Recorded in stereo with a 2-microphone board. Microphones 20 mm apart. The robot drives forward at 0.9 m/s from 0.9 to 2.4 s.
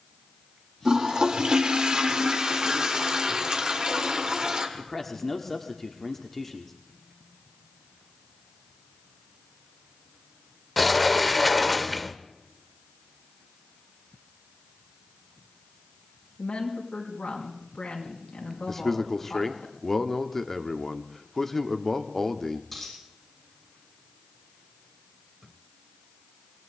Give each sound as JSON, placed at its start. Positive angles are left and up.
{"t": 0.8, "sound": "a toilet flushing", "side_deg": -40, "distance_m": 1.7}
{"t": 4.8, "sound": "a man speaking", "side_deg": 15, "distance_m": 1.1}
{"t": 10.8, "sound": "a sliding door", "side_deg": 0, "distance_m": 0.6}
{"t": 16.4, "sound": "a woman speaking", "side_deg": 75, "distance_m": 4.0}
{"t": 18.7, "sound": "a man speaking", "side_deg": 20, "distance_m": 1.0}
{"t": 22.7, "sound": "a dropped coin", "side_deg": 10, "distance_m": 8.0}